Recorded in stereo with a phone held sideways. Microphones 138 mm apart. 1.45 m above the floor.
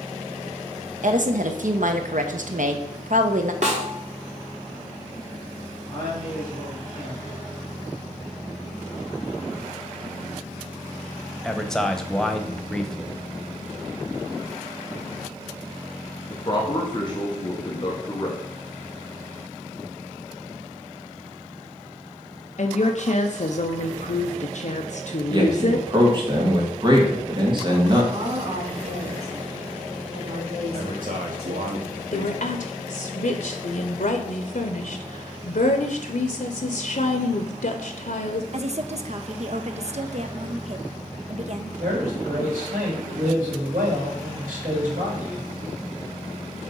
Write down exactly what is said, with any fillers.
Edison had a few minor corrections to make, probably not. Everett's eyes widened briefly. The proper officials will conduct the rest. And your chance has only proved a chance to lose yes, it? Yes, approach them with great confidence and not. They were attics, richly and brightly furnished, burnished recesses shining with Dutch tiles. As he sipped his coffee, he opened a still damp morning paper and began. Where is the great snake lives in the whale and studies body?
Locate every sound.
1.0 s a woman speaking: 70° right (ahead or behind), 0.9 m
3.6 s a snare drum: 55° right (ahead or behind), 1.8 m
5.9 s a woman speaking: 35° left (ahead or behind), 4 m
11.4 s a man speaking: 5° left (ahead or behind), 0.7 m
16.3 s a man speaking: 30° left (ahead or behind), 1.2 m
22.6 s a woman speaking: 60° left (ahead or behind), 0.6 m
25.3 s a man speaking: 35° right (ahead or behind), 1.8 m
28.1 s a woman speaking: 50° right (ahead or behind), 2.5 m
30.7 s a man speaking: 75° right (ahead or behind), 1.0 m
32.1 s a woman speaking: 75° left (ahead or behind), 0.8 m
38.5 s a woman speaking: 50° right (ahead or behind), 0.6 m
41.8 s a man speaking: 85° right, 3 m